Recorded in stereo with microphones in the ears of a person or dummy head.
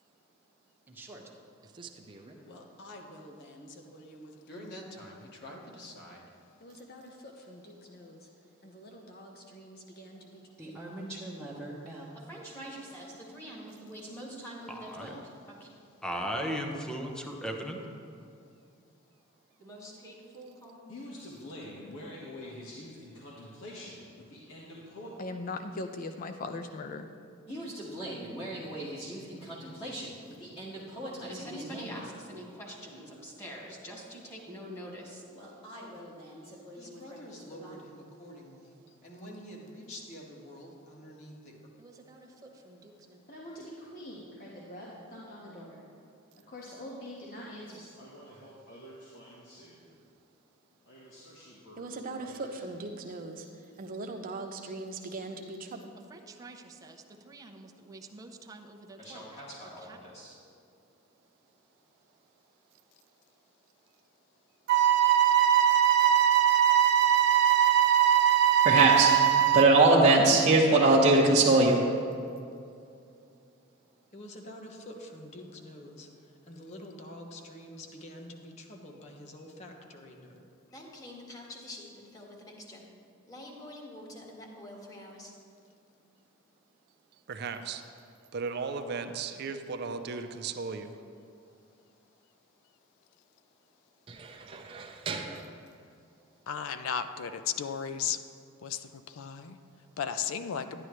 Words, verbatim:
In short, if this could be a riddle... Well, I will then, said William with... During that time, he tried to decide... It was about a foot from Duke's nose, and the little dog's dreams began to be... The armature lever L. A French writer says the three animals that waste most time with their twelve. Okay. I influence her evident? The most hateful calm? He was to blame, wearing away his youth in contemplation with the end of poetry. I am not guilty of my father's murder. He was to blame, wearing away his youth in contemplation with the end of poetizing. If anybody asks any questions upstairs, just you take no notice. Well, I will then, said William. His brothers lowered him accordingly, and when he had reached the other world, underneath the earth... It was about a foot from Duke's nose. But I want to be queen, cried the grub, thumped on the door. Of course, the old maid did not answer. I want to help others find Savior. I am especially... It was about a foot from Duke's nose, and the little dog's dreams began to be troubled. A French writer says the three animals that waste most time over their... I shall pass by all of this. Perhaps, but at all events, here's what I'll do to console you. It was about a foot from Duke's nose, and the little dog's dreams began to be troubled by his olfactory nerve. Then clean the pouch of the sheep and fill with the mixture. Lay in boiling water and let boil three hours. Perhaps, but at all events, here's what I'll do to console you. I'm not good at stories, was the reply, but I sing like a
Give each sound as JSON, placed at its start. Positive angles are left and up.
{"t": 0.9, "sound": "a man speaking", "side_deg": -10, "distance_m": 1.5}
{"t": 2.5, "sound": "a woman speaking", "side_deg": 65, "distance_m": 1.3}
{"t": 4.5, "sound": "a man speaking", "side_deg": 60, "distance_m": 1.9}
{"t": 6.6, "sound": "a woman speaking", "side_deg": 45, "distance_m": 1.0}
{"t": 10.6, "sound": "a woman speaking", "side_deg": 5, "distance_m": 1.2}
{"t": 12.2, "sound": "a woman speaking", "side_deg": 10, "distance_m": 1.8}
{"t": 14.7, "sound": "a man speaking", "side_deg": 5, "distance_m": 0.9}
{"t": 19.6, "sound": "a woman speaking", "side_deg": 20, "distance_m": 2.5}
{"t": 20.9, "sound": "a man speaking", "side_deg": 75, "distance_m": 1.5}
{"t": 25.2, "sound": "a woman speaking", "side_deg": 45, "distance_m": 0.5}
{"t": 27.5, "sound": "a man speaking", "side_deg": 30, "distance_m": 2.0}
{"t": 31.2, "sound": "a woman speaking", "side_deg": 15, "distance_m": 2.0}
{"t": 35.3, "sound": "a woman speaking", "side_deg": 25, "distance_m": 1.9}
{"t": 36.8, "sound": "a woman speaking", "side_deg": 45, "distance_m": 1.9}
{"t": 41.8, "sound": "a woman speaking", "side_deg": -20, "distance_m": 1.4}
{"t": 43.3, "sound": "a woman speaking", "side_deg": 55, "distance_m": 1.4}
{"t": 48.0, "sound": "a man speaking", "side_deg": 60, "distance_m": 1.5}
{"t": 51.8, "sound": "a woman speaking", "side_deg": -45, "distance_m": 0.7}
{"t": 56.0, "sound": "a woman speaking", "side_deg": -20, "distance_m": 0.7}
{"t": 59.0, "sound": "a man speaking", "side_deg": 30, "distance_m": 2.5}
{"t": 64.7, "sound": "a flute", "side_deg": -50, "distance_m": 0.5}
{"t": 68.7, "sound": "a man speaking", "side_deg": -40, "distance_m": 0.9}
{"t": 74.1, "sound": "a woman speaking", "side_deg": 40, "distance_m": 1.2}
{"t": 80.7, "sound": "a woman speaking", "side_deg": 20, "distance_m": 1.7}
{"t": 87.3, "sound": "a man speaking", "side_deg": -60, "distance_m": 0.6}
{"t": 94.1, "sound": "a cupboard door", "side_deg": -30, "distance_m": 0.8}
{"t": 96.5, "sound": "a woman speaking", "side_deg": 85, "distance_m": 0.5}